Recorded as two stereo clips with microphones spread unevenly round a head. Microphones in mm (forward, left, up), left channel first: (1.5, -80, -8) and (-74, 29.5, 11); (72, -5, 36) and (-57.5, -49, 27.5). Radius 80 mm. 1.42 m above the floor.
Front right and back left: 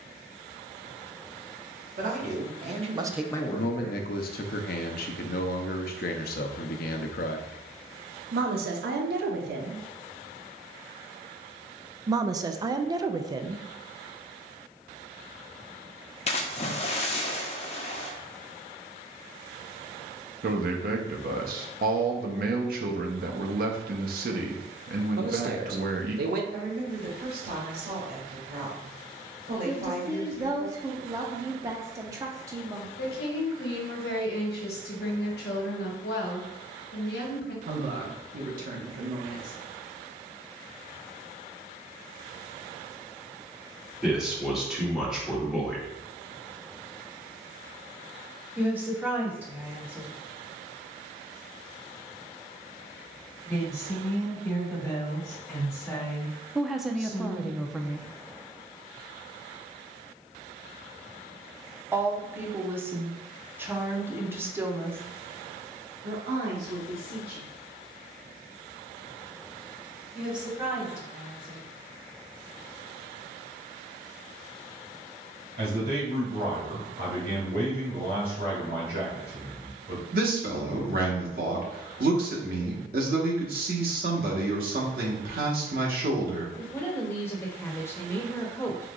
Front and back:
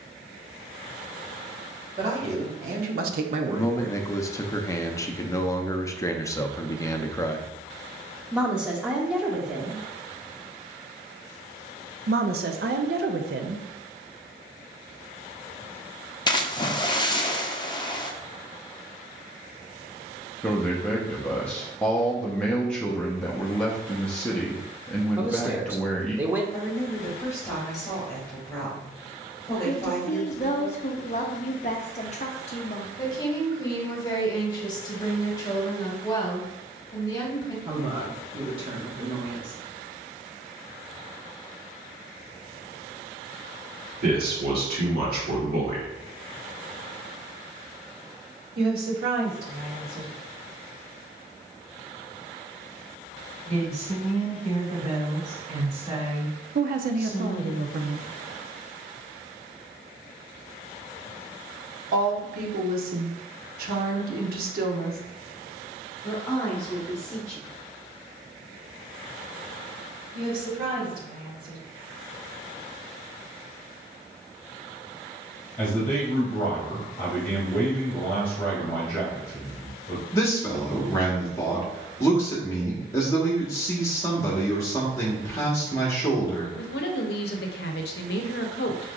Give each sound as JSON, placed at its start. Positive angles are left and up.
{"t": 2.0, "sound": "a man speaking", "azimuth_deg": 145, "distance_m": 2.0}
{"t": 3.5, "sound": "a man speaking", "azimuth_deg": -50, "distance_m": 0.6}
{"t": 8.3, "sound": "a woman speaking", "azimuth_deg": 115, "distance_m": 0.8}
{"t": 12.1, "sound": "a woman speaking", "azimuth_deg": 175, "distance_m": 0.5}
{"t": 16.3, "sound": "a splash", "azimuth_deg": -35, "distance_m": 0.6}
{"t": 20.4, "sound": "a man speaking", "azimuth_deg": 100, "distance_m": 0.8}
{"t": 25.2, "sound": "a man speaking", "azimuth_deg": 125, "distance_m": 0.8}
{"t": 26.5, "sound": "a woman speaking", "azimuth_deg": 90, "distance_m": 1.7}
{"t": 29.6, "sound": "a woman speaking", "azimuth_deg": 60, "distance_m": 0.6}
{"t": 33.0, "sound": "a woman speaking", "azimuth_deg": -40, "distance_m": 1.3}
{"t": 37.6, "sound": "a woman speaking", "azimuth_deg": 140, "distance_m": 1.3}
{"t": 44.0, "sound": "a man speaking", "azimuth_deg": -150, "distance_m": 2.0}
{"t": 48.6, "sound": "a woman speaking", "azimuth_deg": -160, "distance_m": 1.9}
{"t": 53.5, "sound": "a woman speaking", "azimuth_deg": -135, "distance_m": 2.5}
{"t": 56.5, "sound": "a woman speaking", "azimuth_deg": -145, "distance_m": 0.7}
{"t": 61.9, "sound": "a woman speaking", "azimuth_deg": -160, "distance_m": 1.0}
{"t": 66.0, "sound": "a woman speaking", "azimuth_deg": 85, "distance_m": 1.1}
{"t": 70.2, "sound": "a woman speaking", "azimuth_deg": -150, "distance_m": 1.8}
{"t": 75.6, "sound": "a man speaking", "azimuth_deg": 95, "distance_m": 2.0}
{"t": 80.1, "sound": "a man speaking", "azimuth_deg": 90, "distance_m": 1.1}
{"t": 86.6, "sound": "a woman speaking", "azimuth_deg": 20, "distance_m": 0.7}